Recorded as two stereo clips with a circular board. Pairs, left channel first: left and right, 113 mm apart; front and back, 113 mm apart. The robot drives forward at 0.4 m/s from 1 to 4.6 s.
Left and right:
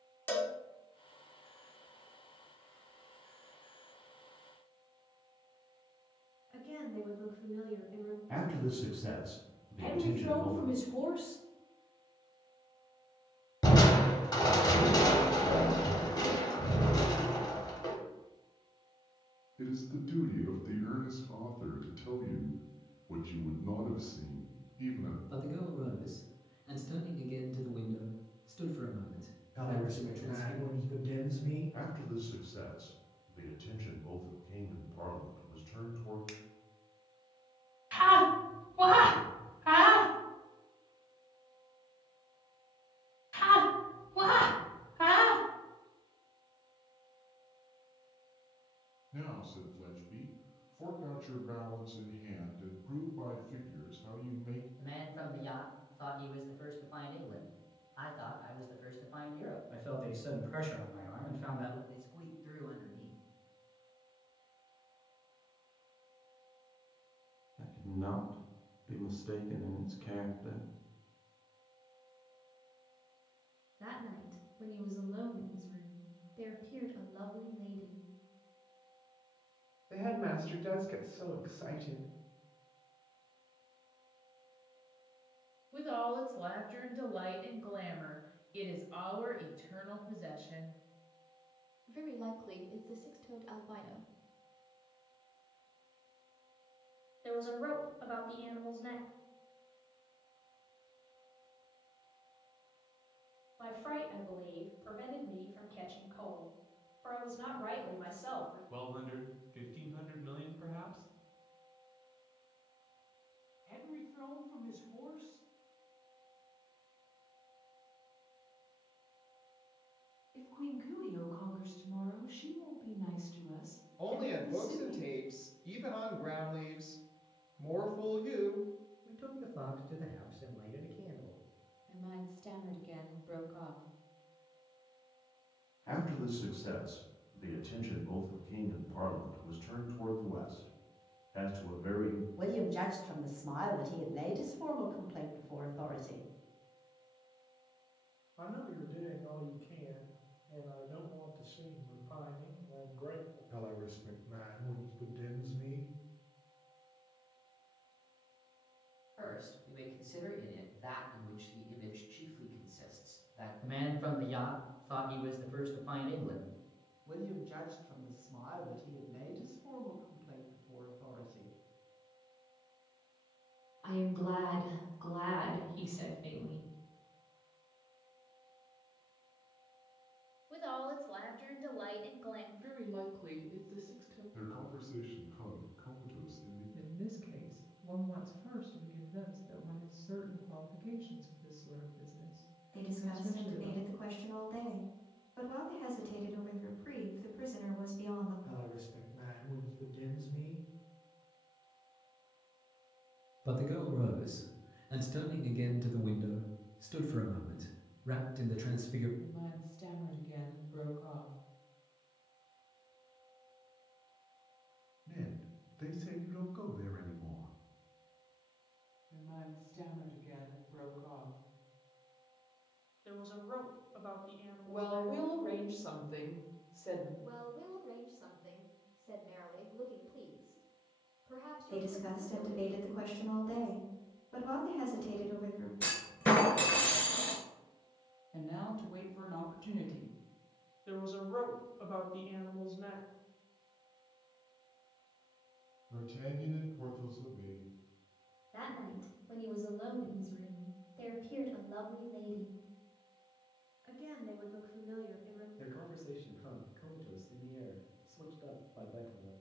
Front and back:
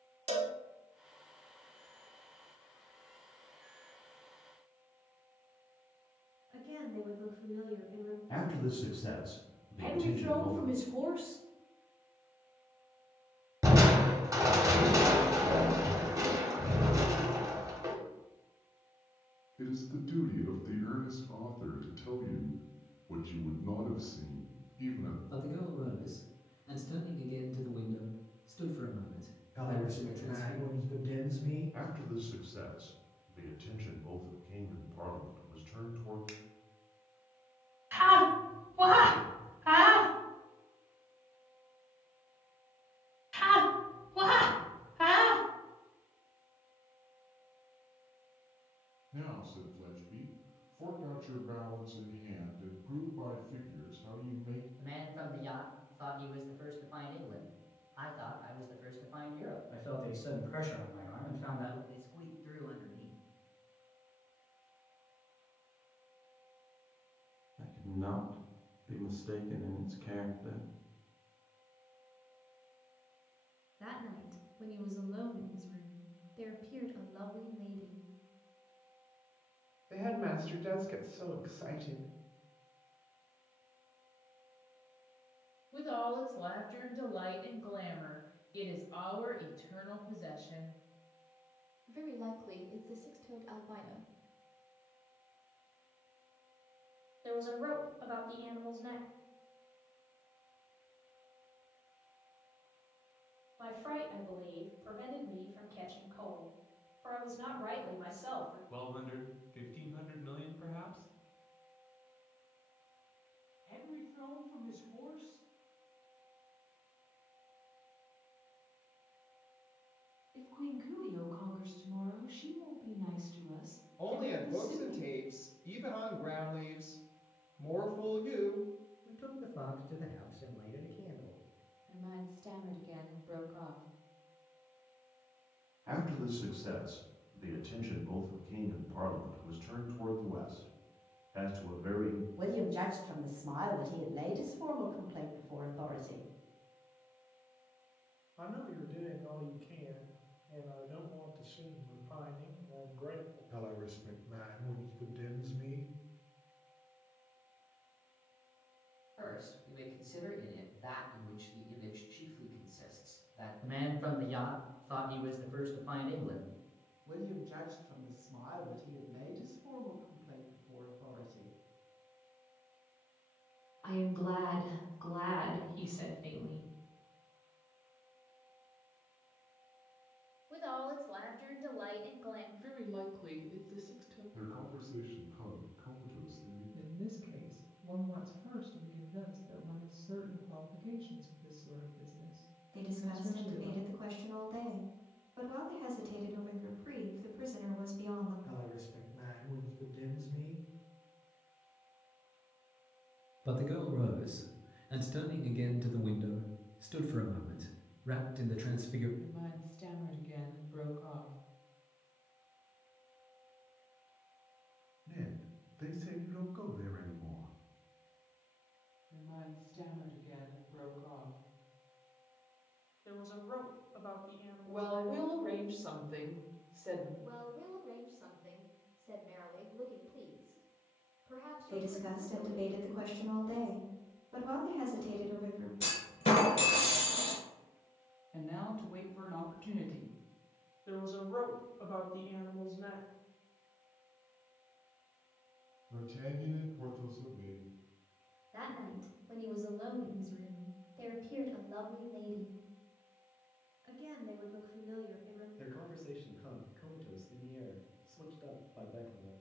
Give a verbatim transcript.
After this success, the Henry attention fell of from his horse. It is the duty of the earnest author to tell you what you would not have seen, even at... But the girl rose, and turning again to the window, stood for a moment. I respect a man when he condemns me. After this success, the attention both of King and Parliament was turned toward... Ah! Wah! Ah! Ah! Wah! Ah! Now, said Fledgeby, fork out your balance in hand and prove by figures how you make... The man from the yacht thought he was the first to find England. I thought I was the first to find Europe. I felt a sudden pressure on my arm and found out that it squeaked through underneath. I could not be mistaken in its character. That night, when he was alone in his room, there appeared a lovely lady. The headmaster does get so excited. With all its laughter and delight and glamour, it is our eternal possession. Very likely it's the six-toed albino. There was a rope about the animal's neck. My fright, I believe, prevented me from catching cold, for I was not rightly myself for twelve hundred, fifteen hundred million, perhaps? Henry thrown from his horse? If Queen Coolio conquers tomorrow, she won't be nice to us. Only in books and tapes, even on ground leaves. More fool you. We took the fox to the house and lighted a candle. Hermine stammered again and broke off. After this success, the attention both of King and Parliament was turned toward the west, as to a very... William judged from the smile that he had laid his formal complaint before authority. I know you're doing all you can, and I don't want to seem repining. I'm grateful. Shall I respect man when he condemns me? First, we may consider in it that in which the image chiefly consists, that the man from the yacht thought he was the first to find England. William judged from the smile that he had laid his formal complaint before authority. I am glad, glad, he said faintly. With all its laughter and delight and glam... Very likely it's the six-toed... Their conversation hung comatose in the... In this case, one wants first to be convinced that one has certain qualifications for this sort of business. They discussed and debated the question all day. But while they hesitated over the reprieve, the prisoner was beyond them. Shall I respect man when he condemns me? But the girl rose, and turning again to the window, stood for a moment, wrapped in the transfiguration. Hermine stammered again and broke off. Ned, they said you don't go there anymore. Hermine stammered again and broke off. There was a rope about the animal. Well, neck. we'll arrange something, said... Well, we'll arrange something, said Merrily, looking pleased. Perhaps they discussed and debated the question all day. But while they hesitated over the group... And now to wait for an opportunity. There was a rope about the animal's neck. D'Artagnan and Porthos obeyed. That night, when he was alone in his room, there appeared a lovely lady. Again they would look familiar and... Their conversation hung comatose in the air, switched up by Bechamel.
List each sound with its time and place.
0.3 s a cowbell: 160° left, 0.5 m
6.5 s a woman speaking: 165° right, 1.2 m
8.3 s a man speaking: 5° right, 1.8 m
9.8 s a woman speaking: 120° left, 1.8 m
13.6 s crushing: 130° left, 0.6 m
19.6 s a man speaking: 45° left, 1.3 m
25.3 s a man speaking: 5° left, 1.7 m
29.6 s a man speaking: 55° left, 2 m
31.7 s a man speaking: 110° left, 1.1 m
36.3 s a finger snap: 170° left, 0.6 m
37.9 s a scream: 150° right, 0.9 m
43.3 s a scream: 90° left, 1.1 m
49.1 s a man speaking: 175° right, 1.2 m
54.8 s a man speaking: 130° left, 1.9 m
59.7 s a man speaking: straight ahead, 1.6 m
61.9 s a man speaking: 25° right, 0.9 m
67.6 s a man speaking: 160° right, 1.3 m
73.8 s a woman speaking: 110° right, 0.9 m
79.9 s a woman speaking: 140° left, 1.6 m
85.7 s a woman speaking: 15° right, 1.2 m
91.9 s a woman speaking: 165° right, 1.0 m
97.2 s a woman speaking: 165° left, 1.3 m
103.6 s a woman speaking: 150° left, 1.8 m
108.7 s a man speaking: 45° right, 0.9 m
113.7 s a woman speaking: 20° left, 1.6 m
120.3 s a woman speaking: 145° left, 1.4 m
124.0 s a woman speaking: 15° left, 1.0 m
129.1 s a man speaking: 30° right, 1.0 m
131.9 s a woman speaking: 170° left, 1.0 m
135.9 s a man speaking: 135° left, 1.9 m
142.4 s a woman speaking: straight behind, 1.5 m
148.4 s a man speaking: 95° left, 1.3 m
153.5 s a man speaking: 120° left, 1.3 m
159.2 s a man speaking: 20° left, 1.9 m
163.6 s a man speaking: 150° right, 1.0 m
167.1 s a woman speaking: 165° right, 1.3 m
173.8 s a woman speaking: 55° left, 2.0 m
180.5 s a woman speaking: 155° left, 0.9 m
182.5 s a woman speaking: 105° right, 1.0 m
184.3 s a man speaking: straight behind, 1.5 m
186.7 s a woman speaking: 165° right, 1.8 m
192.7 s a woman speaking: 160° left, 1.8 m
198.4 s a man speaking: 55° left, 1.6 m
203.4 s a man speaking: 125° right, 1.0 m
209.2 s a woman speaking: 75° left, 1.0 m
215.1 s a man speaking: 165° left, 1.1 m
219.1 s a woman speaking: 25° left, 1.8 m
223.1 s a woman speaking: 20° left, 1.0 m
224.7 s a woman speaking: 120° left, 1.0 m
227.2 s a woman speaking: 150° right, 1.2 m
231.7 s a woman speaking: 150° left, 2 m
235.8 s a clunk: 15° left, 0.8 m
238.3 s a woman speaking: 65° left, 1.2 m
240.9 s a woman speaking: 15° left, 1.1 m
245.9 s a man speaking: 165° right, 1.5 m
248.5 s a woman speaking: 145° left, 2.0 m
253.8 s a woman speaking: 160° right, 1.3 m
255.6 s a man speaking: 75° left, 1.2 m